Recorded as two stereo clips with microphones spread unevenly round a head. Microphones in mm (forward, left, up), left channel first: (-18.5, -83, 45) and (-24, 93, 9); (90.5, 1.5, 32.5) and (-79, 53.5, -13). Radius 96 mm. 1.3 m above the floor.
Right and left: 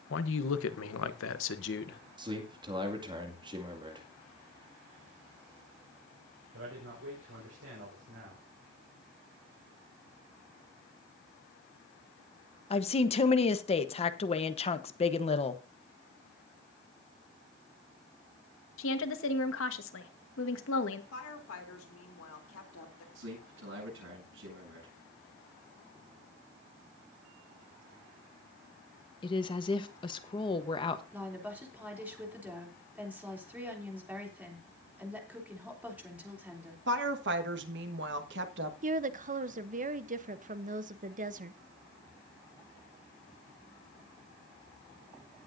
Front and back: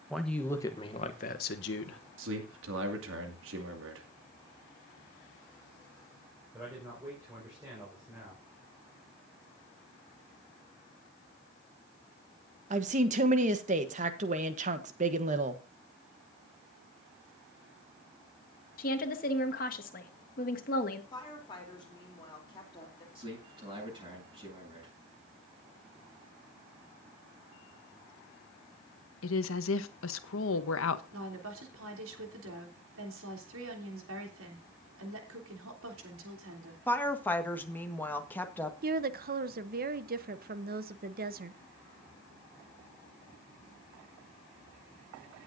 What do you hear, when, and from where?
0.1 s a man speaking: 110° right, 1.1 m; by 2.0 s 45° right, 1.0 m
2.2 s a man speaking: 155° left, 2.5 m
6.5 s a man speaking: 85° left, 5 m
12.7 s a woman speaking: 150° right, 1.1 m
18.8 s a woman speaking: 65° right, 1.4 m
21.1 s a woman speaking: 90° right, 3.5 m
23.1 s a man speaking: 100° left, 9 m
29.2 s a woman speaking: 25° right, 1.1 m
31.1 s a woman speaking: 175° left, 3 m
36.9 s a woman speaking: 60° left, 1.5 m
38.8 s a woman speaking: 135° left, 0.9 m